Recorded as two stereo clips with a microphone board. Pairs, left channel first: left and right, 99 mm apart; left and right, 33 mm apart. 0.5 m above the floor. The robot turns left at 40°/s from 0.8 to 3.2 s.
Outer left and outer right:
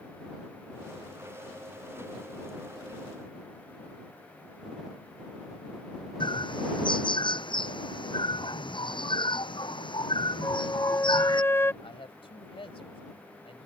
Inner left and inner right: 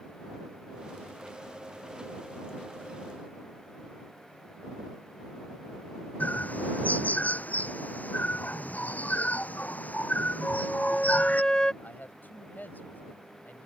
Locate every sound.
6.2 s a bird: 55° left (ahead or behind)
10.4 s a flute: 25° left (ahead or behind)
11.8 s a man speaking: 65° left (ahead or behind)